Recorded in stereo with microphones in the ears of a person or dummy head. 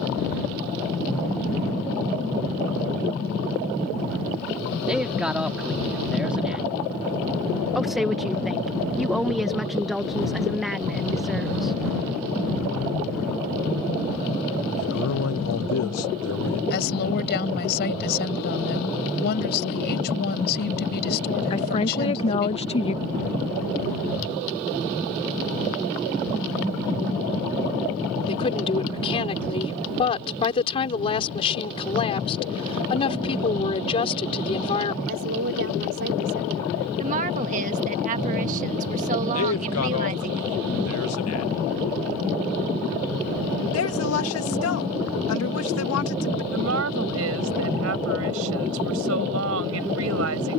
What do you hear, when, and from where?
4.9 s a man speaking: 10° right (ahead or behind)
7.8 s a woman speaking: centre (ahead or behind)
14.8 s a man speaking: 75° left (ahead or behind)
16.7 s a woman speaking: 65° left (ahead or behind)
21.5 s a woman speaking: 30° left (ahead or behind)
28.3 s a woman speaking: 35° left (ahead or behind)
35.1 s a woman speaking: 70° right (ahead or behind)
37.0 s a woman speaking: 45° right (ahead or behind)
39.3 s a man speaking: 80° left
43.7 s a woman speaking: 85° left
46.5 s a woman speaking: 85° right